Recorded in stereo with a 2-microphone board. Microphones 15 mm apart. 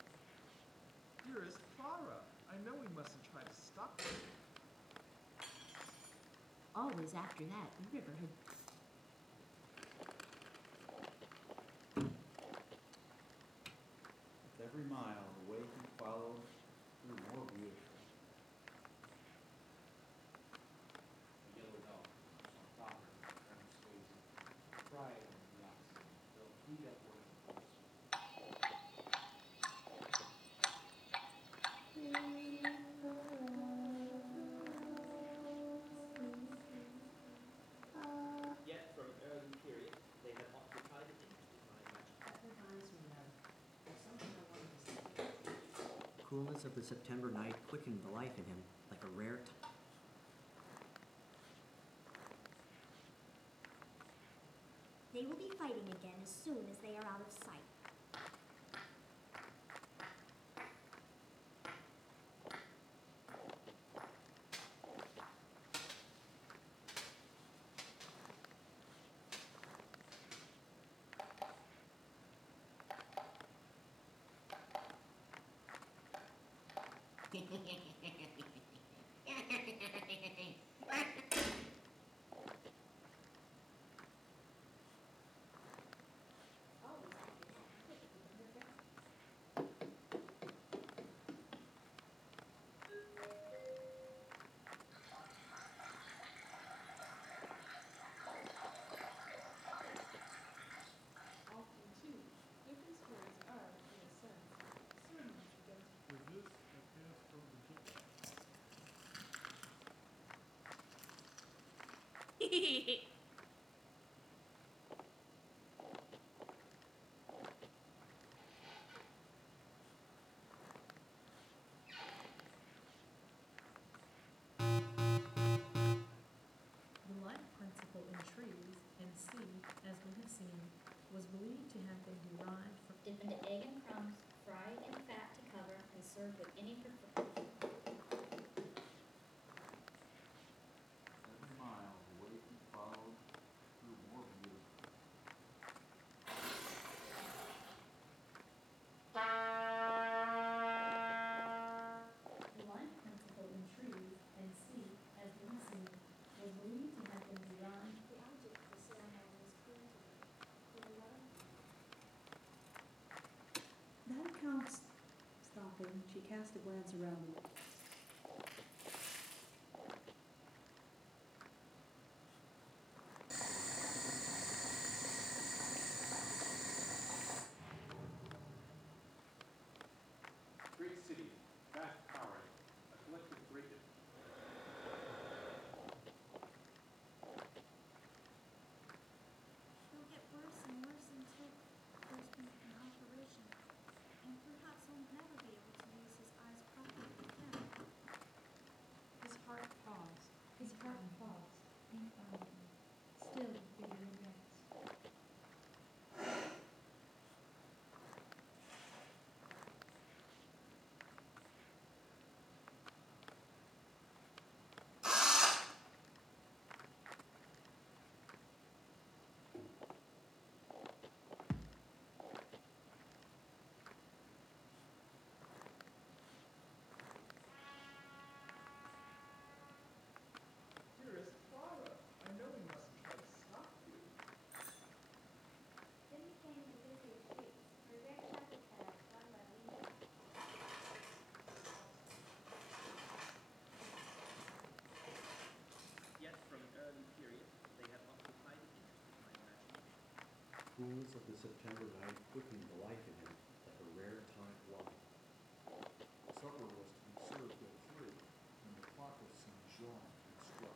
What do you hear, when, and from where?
1.2 s a woman speaking: 25° right (ahead or behind), 1.2 m
4.0 s a door slam: 65° right (ahead or behind), 9 m
5.4 s cutlery clinking: 60° right (ahead or behind), 2.5 m
6.7 s a woman speaking: 20° right (ahead or behind), 1.0 m
8.4 s a pop: 65° right (ahead or behind), 1.6 m
9.8 s crumpling: 10° left (ahead or behind), 1.5 m
12.0 s a cupboard door: 30° right (ahead or behind), 0.5 m
14.4 s a man speaking: 5° right (ahead or behind), 2.5 m
21.4 s a man speaking: 50° right (ahead or behind), 9.5 m
28.1 s dripping: 65° left (ahead or behind), 0.6 m
31.9 s singing: 20° left (ahead or behind), 4.5 m
38.6 s a man speaking: 20° right (ahead or behind), 3.5 m
42.3 s a man speaking: 60° right (ahead or behind), 4.5 m
43.9 s running footsteps: 35° right (ahead or behind), 8.5 m
46.1 s a man speaking: 5° left (ahead or behind), 1.0 m
49.6 s tapping: 60° left (ahead or behind), 1.4 m
55.1 s a woman speaking: 30° right (ahead or behind), 1.3 m
58.1 s hammering: 35° right (ahead or behind), 4.5 m
64.5 s footsteps: 5° left (ahead or behind), 4 m; by 70.5 s 50° right (ahead or behind), 4 m
71.2 s an alarm clock: 20° left (ahead or behind), 2 m
77.3 s laughter: 15° right (ahead or behind), 1.4 m
81.3 s a door slam: 10° right (ahead or behind), 7 m
86.8 s a woman speaking: 55° right (ahead or behind), 4.5 m
89.6 s running footsteps: 20° left (ahead or behind), 0.7 m; by 91.7 s 50° left (ahead or behind), 1.7 m
92.9 s a doorbell: 60° right (ahead or behind), 8 m
94.9 s a running tap: 45° right (ahead or behind), 5 m
101.5 s a woman speaking: 15° right (ahead or behind), 4 m
106.1 s a man speaking: 20° right (ahead or behind), 1.4 m
107.8 s tearing paper: 20° right (ahead or behind), 2.0 m
112.4 s a giggle: 40° right (ahead or behind), 0.5 m
118.4 s a squeak: 25° right (ahead or behind), 8.5 m
124.6 s an alarm: 20° right (ahead or behind), 1.3 m
127.0 s a woman speaking: 25° left (ahead or behind), 1.8 m
133.0 s a woman speaking: 15° right (ahead or behind), 3 m
137.2 s running footsteps: 35° right (ahead or behind), 1.2 m; by 138.9 s 30° right (ahead or behind), 2.5 m
141.1 s a man speaking: 40° left (ahead or behind), 4 m
146.2 s tearing paper: 55° right (ahead or behind), 10 m
149.1 s a trumpet: 50° right (ahead or behind), 3 m
152.5 s a woman speaking: 30° right (ahead or behind), 8.5 m
158.1 s a woman speaking: 70° right (ahead or behind), 7 m
161.3 s keys jangling: 25° left (ahead or behind), 0.8 m
164.1 s a woman speaking: 15° right (ahead or behind), 2.5 m
167.4 s a crack: 20° right (ahead or behind), 6 m
173.3 s boiling: 40° right (ahead or behind), 3.5 m
177.5 s a whoosh: 55° right (ahead or behind), 8 m
180.8 s a man speaking: 10° right (ahead or behind), 7.5 m
183.9 s breathing: 35° right (ahead or behind), 7.5 m
189.9 s a woman speaking: 45° right (ahead or behind), 1.9 m
196.8 s a rattle: 40° right (ahead or behind), 1.1 m
199.2 s a woman speaking: 15° right (ahead or behind), 1.8 m
200.6 s a woman speaking: 20° left (ahead or behind), 3 m
206.1 s breathing: 55° right (ahead or behind), 7 m
208.5 s crumpling: centre (ahead or behind), 7 m
215.0 s a drill: 60° right (ahead or behind), 3 m
219.5 s knocking: 30° left (ahead or behind), 4.5 m
221.5 s a thud: 30° left (ahead or behind), 0.8 m
227.4 s a trumpet: 55° right (ahead or behind), 8.5 m
231.0 s a woman speaking: centre (ahead or behind), 3 m
234.5 s a bicycle bell: 40° right (ahead or behind), 7 m
236.1 s a woman speaking: 45° right (ahead or behind), 9 m
239.9 s a drawer: 70° right (ahead or behind), 8 m
246.2 s a man speaking: 35° left (ahead or behind), 2 m
250.6 s a man speaking: 50° right (ahead or behind), 3 m
256.3 s a man speaking: 40° right (ahead or behind), 3.5 m